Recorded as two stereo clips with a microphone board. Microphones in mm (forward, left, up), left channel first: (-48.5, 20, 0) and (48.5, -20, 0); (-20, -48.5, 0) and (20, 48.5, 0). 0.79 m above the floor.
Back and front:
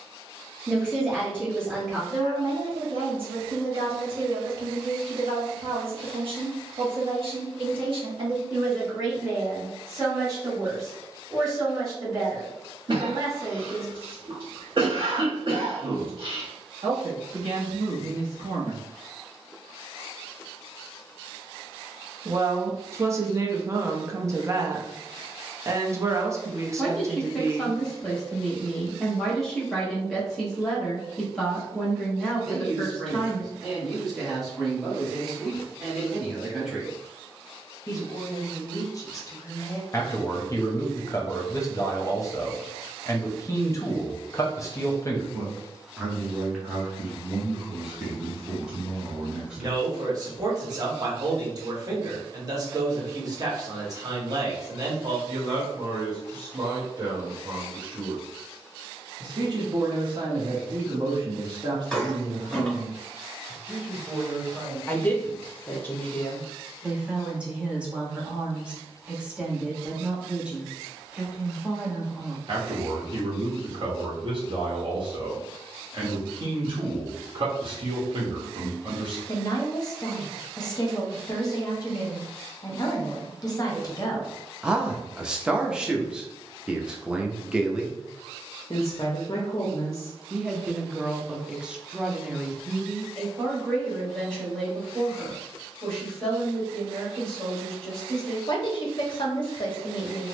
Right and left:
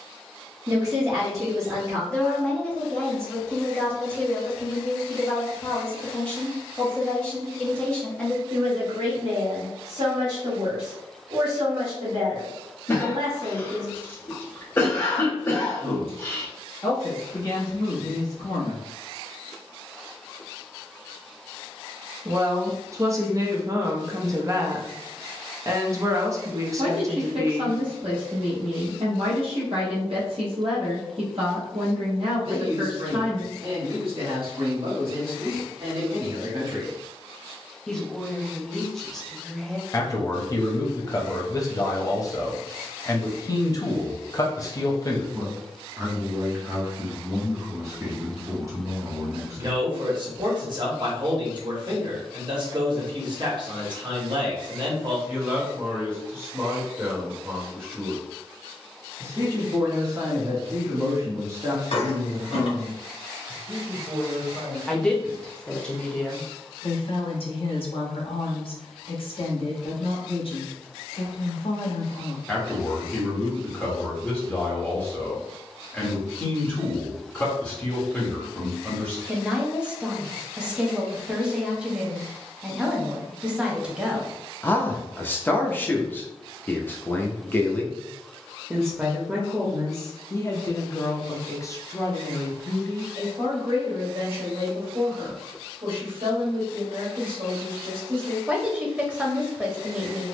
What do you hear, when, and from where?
0.7 s a woman speaking: 40° left, 1.2 m
2.1 s a woman speaking: 35° right, 1.3 m
8.5 s a woman speaking: 60° left, 1.6 m
12.9 s a cough: 45° right, 1.5 m
16.8 s a man speaking: 65° right, 1.0 m
22.2 s a woman speaking: 25° left, 0.6 m
26.8 s a woman speaking: 70° left, 0.9 m
32.4 s a man speaking: 65° left, 1.7 m
37.9 s a woman speaking: 165° left, 0.8 m
39.9 s a man speaking: 155° right, 0.7 m
45.3 s a man speaking: 50° left, 0.8 m
49.6 s a man speaking: 30° left, 1.1 m
55.3 s a man speaking: 5° left, 1.2 m
59.2 s a man speaking: 15° left, 0.9 m
61.9 s a toilet flushing: 120° right, 0.9 m
63.5 s a man speaking: 50° left, 1.6 m
64.9 s a woman speaking: 175° right, 0.7 m
66.8 s a woman speaking: 100° right, 1.0 m
72.5 s a man speaking: 40° right, 1.1 m
79.3 s a woman speaking: 145° left, 0.8 m
84.6 s a man speaking: 90° right, 0.5 m
88.7 s a woman speaking: 130° left, 0.6 m
90.3 s a woman speaking: 95° right, 0.6 m
93.2 s a woman speaking: 75° left, 1.6 m
98.5 s a woman speaking: 140° left, 0.6 m